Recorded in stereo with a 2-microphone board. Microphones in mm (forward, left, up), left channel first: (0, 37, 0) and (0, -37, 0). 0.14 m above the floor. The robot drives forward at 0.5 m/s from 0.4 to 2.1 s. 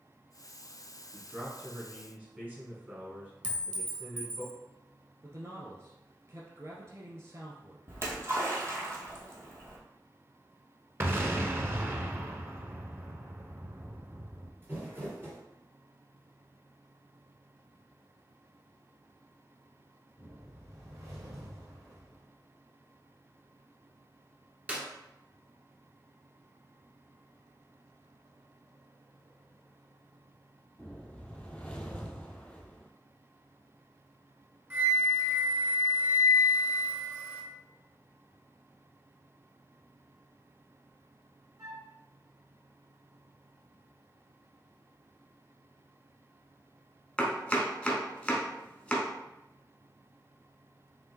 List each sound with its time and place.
1.1 s a man speaking: 20° right (ahead or behind), 1.5 m
3.4 s a clink: 15° right (ahead or behind), 0.7 m
5.2 s a man speaking: 40° right (ahead or behind), 1.8 m
7.9 s a splash: 40° right (ahead or behind), 1.4 m
11.0 s an explosion: 30° right (ahead or behind), 0.6 m
14.6 s crumpling: 30° right (ahead or behind), 2.0 m
20.2 s a whoosh: 45° right (ahead or behind), 2.5 m
24.7 s a clap: 15° right (ahead or behind), 1.2 m
30.8 s a whoosh: 10° left (ahead or behind), 0.7 m
34.7 s a flute: 30° right (ahead or behind), 1.8 m
41.6 s a flute: 55° right (ahead or behind), 1.0 m
47.2 s chopping: 15° left (ahead or behind), 1.0 m